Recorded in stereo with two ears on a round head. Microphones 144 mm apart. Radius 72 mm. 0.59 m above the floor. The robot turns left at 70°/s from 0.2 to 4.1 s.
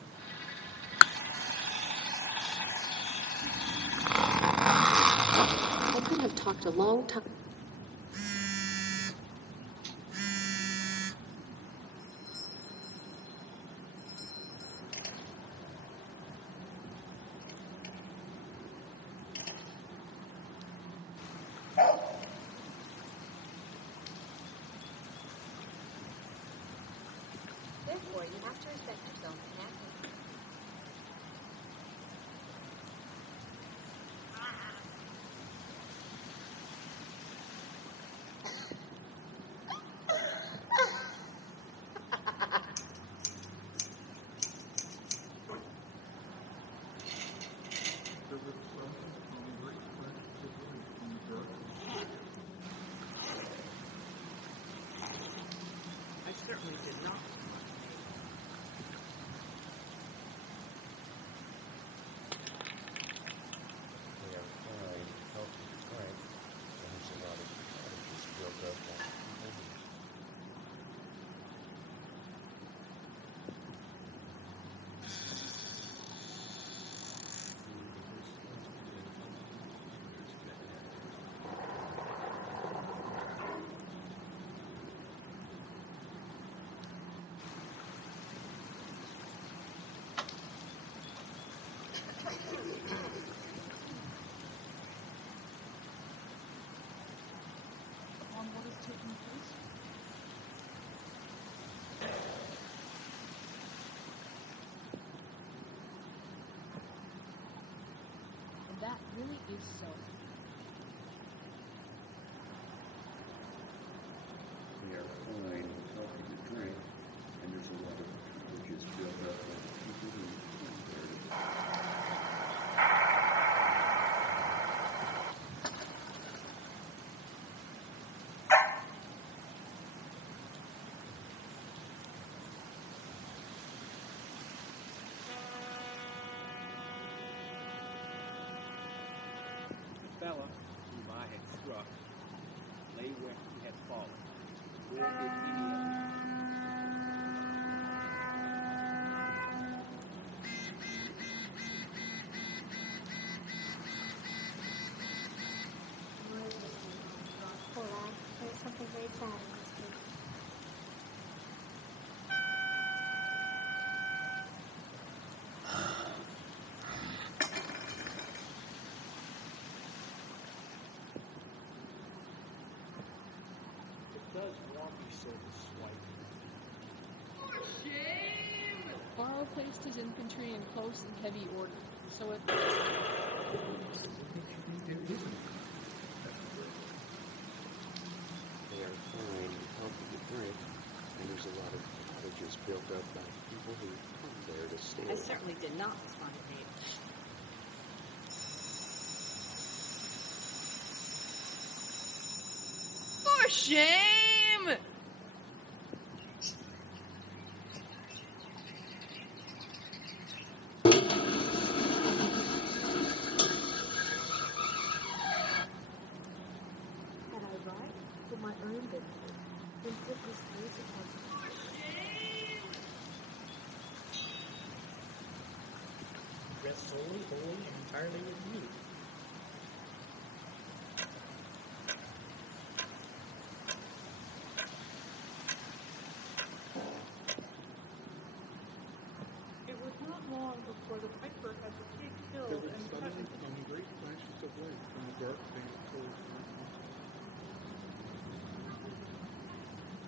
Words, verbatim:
I could have talked a long time. Therefore, you have to respect yourself and act. I certainly did not. They are carrying healthy strength and his erotic is built up on behaviors. What is taking place? And that really is so. We are fine and healthy to drink, and there's a lot of which is built up by the people who inherit it. Fella whom I had struck lay where he had fallen, nor did any other. Poor lad, there's something very sad in this case. Does want me so to swipe. For shame! Varro placed his infantry in close and heavy order, so it... They are fine and healthy to drink, and there's a lot of cottages built up by people who come there to stay. I certainly did not spontaneate. For shame! For my own benefit, then put this grace upon me. Shame! Rest solely, wholly, and entirely with you. It was not long before the piper had the pig killed there and cut into some great flashes of light from the dark face towards the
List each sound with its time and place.
1.0 s sawing: 75° right, 4 m; by 4.4 s 70° left, 4 m
3.4 s a zipper: 125° right, 0.9 m; by 6.9 s 175° right, 0.9 m
5.9 s a woman speaking: 30° right (ahead or behind), 1.3 m
7.3 s a phone buzzing: 65° right (ahead or behind), 0.5 m
12.0 s a doorbell: 25° left (ahead or behind), 2 m
14.9 s a camera shutter: 60° left (ahead or behind), 10 m
21.8 s a dog barking: 50° left (ahead or behind), 1.3 m
27.9 s a woman speaking: 25° right (ahead or behind), 2.0 m
30.0 s a door slam: 35° left (ahead or behind), 7.5 m
34.3 s a cat meowing: 20° left (ahead or behind), 3 m
38.4 s a giggle: 25° left (ahead or behind), 1.4 m
42.8 s scissors: 45° left (ahead or behind), 2.5 m
45.5 s tapping: 20° left (ahead or behind), 0.6 m
47.0 s a rattle: 45° right (ahead or behind), 1.0 m
48.3 s a man speaking: 85° left, 6 m
51.7 s a zipper: 40° left (ahead or behind), 4 m
56.2 s a woman speaking: 65° left (ahead or behind), 2 m
62.3 s crushing: 10° right (ahead or behind), 0.8 m
64.2 s a man speaking: 25° right (ahead or behind), 2.5 m
69.0 s dishes clattering: 50° left (ahead or behind), 5.5 m
75.0 s a cupboard door: 70° left (ahead or behind), 4.5 m
77.6 s a man speaking: 40° left (ahead or behind), 8.5 m
81.4 s chopping: 50° left (ahead or behind), 9.5 m
83.4 s a clunk: 20° left (ahead or behind), 1.2 m
90.2 s keys jangling: centre (ahead or behind), 1.6 m
91.8 s throat clearing: 25° left (ahead or behind), 3 m
98.2 s a woman speaking: 25° left (ahead or behind), 1.1 m
102.0 s an explosion: 45° left (ahead or behind), 3 m
108.7 s a woman speaking: 25° left (ahead or behind), 0.8 m
114.8 s a man speaking: 60° left (ahead or behind), 8 m
121.3 s an explosion: 25° right (ahead or behind), 1.9 m
125.6 s breaking glass: 30° left (ahead or behind), 9 m
128.5 s a dog barking: 15° left (ahead or behind), 0.7 m
135.3 s a trumpet: 20° left (ahead or behind), 8 m
140.0 s a man speaking: 15° right (ahead or behind), 0.9 m
145.0 s a flute: 55° left (ahead or behind), 7 m
150.3 s a phone buzzing: 60° left (ahead or behind), 1.8 m
156.2 s a woman speaking: 65° left (ahead or behind), 8.5 m
157.8 s a woman speaking: 10° left (ahead or behind), 1.4 m
162.3 s a trumpet: 10° left (ahead or behind), 1.4 m
165.6 s a gasp: 30° right (ahead or behind), 2 m
167.4 s breaking glass: 55° left (ahead or behind), 4 m
174.1 s a man speaking: 40° left (ahead or behind), 1.6 m
177.4 s a shout: 30° left (ahead or behind), 8 m
179.2 s a woman speaking: 35° left (ahead or behind), 0.8 m
182.5 s a drill: 40° left (ahead or behind), 3 m
184.2 s a man speaking: 65° left (ahead or behind), 6.5 m
188.7 s a man speaking: 35° right (ahead or behind), 1.1 m
195.1 s a woman speaking: 40° left (ahead or behind), 1.7 m
196.8 s tearing paper: 30° left (ahead or behind), 5.5 m
198.3 s a bell: 45° left (ahead or behind), 9 m
203.2 s a shout: 5° left (ahead or behind), 0.6 m
206.2 s a bird: 55° left (ahead or behind), 4.5 m
210.8 s a drill: 30° left (ahead or behind), 0.7 m
217.3 s a woman speaking: 15° left (ahead or behind), 2 m
221.3 s a shout: 75° left (ahead or behind), 6.5 m
224.1 s a bell: 70° left (ahead or behind), 2.5 m
226.5 s a man speaking: 70° left (ahead or behind), 2 m
231.0 s ticking: 15° right (ahead or behind), 3 m
236.8 s a piano: 70° left (ahead or behind), 4.5 m
239.7 s a woman speaking: 10° right (ahead or behind), 2.5 m
242.5 s a man speaking: 40° right (ahead or behind), 2.0 m
247.4 s a child speaking: 30° right (ahead or behind), 4 m